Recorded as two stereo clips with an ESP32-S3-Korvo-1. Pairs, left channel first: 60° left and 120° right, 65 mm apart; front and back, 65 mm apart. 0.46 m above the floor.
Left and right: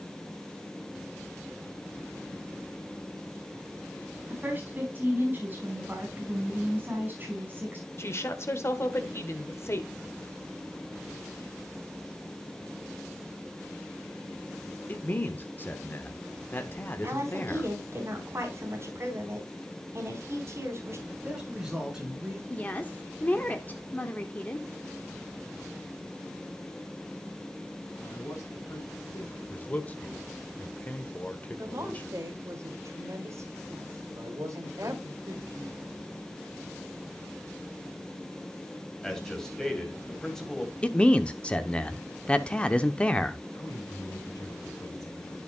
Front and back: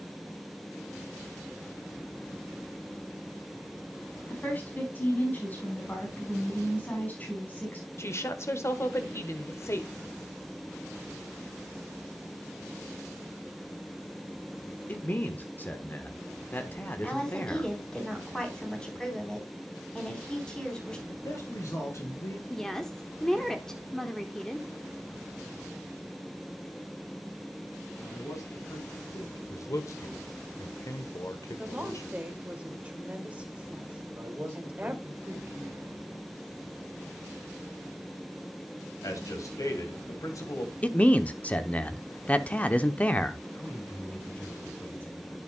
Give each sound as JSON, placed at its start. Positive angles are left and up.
{"t": 4.3, "sound": "a woman speaking", "azimuth_deg": -60, "distance_m": 4.5}
{"t": 8.0, "sound": "a woman speaking", "azimuth_deg": 30, "distance_m": 1.2}
{"t": 14.9, "sound": "a man speaking", "azimuth_deg": 30, "distance_m": 1.1}
{"t": 17.0, "sound": "a woman speaking", "azimuth_deg": -75, "distance_m": 3.5}
{"t": 21.1, "sound": "a man speaking", "azimuth_deg": -40, "distance_m": 4.5}
{"t": 22.5, "sound": "a woman speaking", "azimuth_deg": 75, "distance_m": 1.2}
{"t": 28.0, "sound": "a man speaking", "azimuth_deg": 20, "distance_m": 4.0}
{"t": 29.5, "sound": "a man speaking", "azimuth_deg": 0, "distance_m": 1.2}
{"t": 31.6, "sound": "a woman speaking", "azimuth_deg": -115, "distance_m": 2.0}
{"t": 34.1, "sound": "a man speaking", "azimuth_deg": -120, "distance_m": 3.0}
{"t": 39.0, "sound": "a man speaking", "azimuth_deg": -20, "distance_m": 2.5}
{"t": 40.8, "sound": "a man speaking", "azimuth_deg": 20, "distance_m": 0.7}
{"t": 43.5, "sound": "a man speaking", "azimuth_deg": 50, "distance_m": 2.5}